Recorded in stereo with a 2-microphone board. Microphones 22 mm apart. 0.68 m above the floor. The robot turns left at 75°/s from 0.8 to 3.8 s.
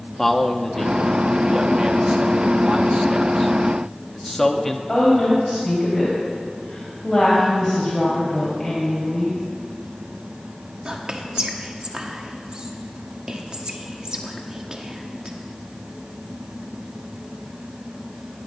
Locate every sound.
0.2 s a man speaking: 30° left, 1.1 m; by 4.8 s 165° left, 1.1 m
4.9 s a woman speaking: centre (ahead or behind), 3.5 m
10.8 s whispering: 40° right (ahead or behind), 1.4 m